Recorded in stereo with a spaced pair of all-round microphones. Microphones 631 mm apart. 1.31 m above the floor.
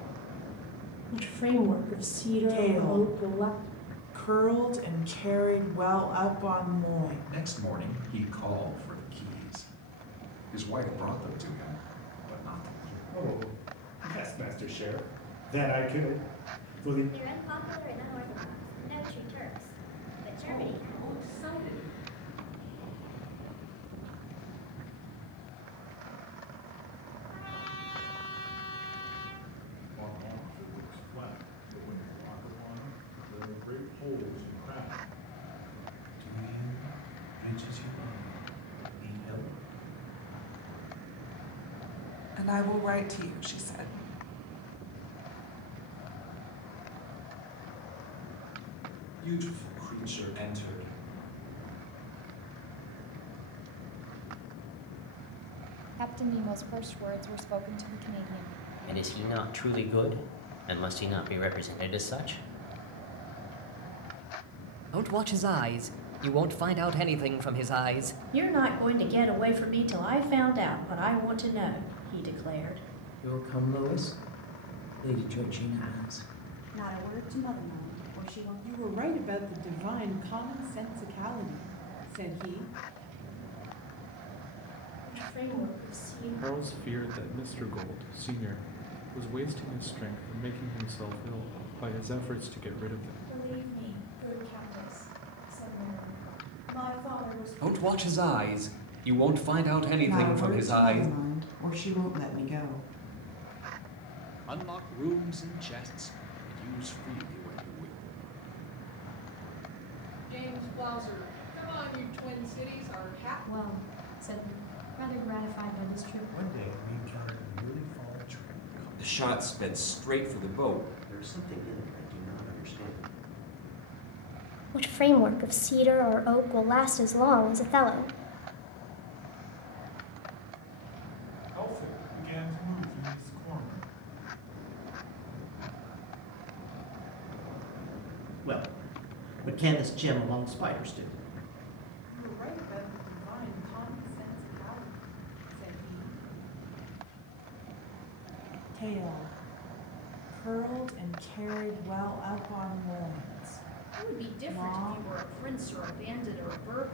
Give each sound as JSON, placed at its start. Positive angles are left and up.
{"t": 1.1, "sound": "a woman speaking", "side_deg": 10, "distance_m": 1.8}
{"t": 2.5, "sound": "a woman speaking", "side_deg": 30, "distance_m": 1.3}
{"t": 7.3, "sound": "a man speaking", "side_deg": 20, "distance_m": 2.0}
{"t": 13.1, "sound": "a man speaking", "side_deg": 10, "distance_m": 1.6}
{"t": 17.1, "sound": "a woman speaking", "side_deg": 80, "distance_m": 1.9}
{"t": 20.5, "sound": "a woman speaking", "side_deg": 20, "distance_m": 3.0}
{"t": 27.3, "sound": "a trumpet", "side_deg": -20, "distance_m": 2.0}
{"t": 30.0, "sound": "a man speaking", "side_deg": 55, "distance_m": 1.5}
{"t": 36.2, "sound": "a man speaking", "side_deg": 60, "distance_m": 2.0}
{"t": 42.4, "sound": "a woman speaking", "side_deg": 40, "distance_m": 0.9}
{"t": 49.2, "sound": "a man speaking", "side_deg": 20, "distance_m": 3.0}
{"t": 56.0, "sound": "a woman speaking", "side_deg": -45, "distance_m": 0.5}
{"t": 58.9, "sound": "a man speaking", "side_deg": 50, "distance_m": 0.8}
{"t": 64.9, "sound": "a man speaking", "side_deg": -55, "distance_m": 0.5}
{"t": 68.3, "sound": "a woman speaking", "side_deg": -50, "distance_m": 0.8}
{"t": 73.2, "sound": "a woman speaking", "side_deg": 80, "distance_m": 1.4}
{"t": 76.7, "sound": "a woman speaking", "side_deg": 40, "distance_m": 0.9}
{"t": 78.6, "sound": "a woman speaking", "side_deg": -15, "distance_m": 0.7}
{"t": 85.1, "sound": "a woman speaking", "side_deg": 45, "distance_m": 3.0}
{"t": 86.4, "sound": "a man speaking", "side_deg": 5, "distance_m": 0.9}
{"t": 93.3, "sound": "a woman speaking", "side_deg": 55, "distance_m": 2.0}
{"t": 97.6, "sound": "a man speaking", "side_deg": -50, "distance_m": 0.9}
{"t": 100.1, "sound": "a woman speaking", "side_deg": 40, "distance_m": 1.0}
{"t": 104.5, "sound": "a man speaking", "side_deg": 0, "distance_m": 0.7}
{"t": 110.3, "sound": "a woman speaking", "side_deg": 40, "distance_m": 2.5}
{"t": 113.5, "sound": "a woman speaking", "side_deg": 50, "distance_m": 1.6}
{"t": 116.3, "sound": "a man speaking", "side_deg": 45, "distance_m": 0.9}
{"t": 119.0, "sound": "a man speaking", "side_deg": 35, "distance_m": 1.0}
{"t": 121.1, "sound": "a man speaking", "side_deg": 25, "distance_m": 3.5}
{"t": 124.7, "sound": "a woman speaking", "side_deg": 55, "distance_m": 0.6}
{"t": 131.5, "sound": "a man speaking", "side_deg": 35, "distance_m": 3.5}
{"t": 138.4, "sound": "a man speaking", "side_deg": -30, "distance_m": 0.9}
{"t": 142.1, "sound": "a woman speaking", "side_deg": 20, "distance_m": 3.5}
{"t": 148.7, "sound": "a woman speaking", "side_deg": 10, "distance_m": 1.1}
{"t": 153.9, "sound": "a woman speaking", "side_deg": 10, "distance_m": 1.9}